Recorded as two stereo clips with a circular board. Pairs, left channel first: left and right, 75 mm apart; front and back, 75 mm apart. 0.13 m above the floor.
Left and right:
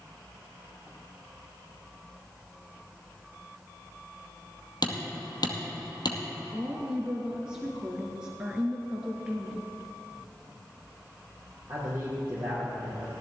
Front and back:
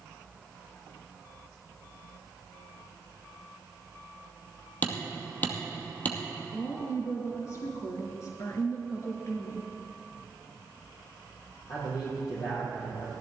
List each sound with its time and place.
4.8 s hammering: 65° left, 2 m
6.5 s a woman speaking: 15° right, 1.8 m
11.7 s a man speaking: 30° right, 4.5 m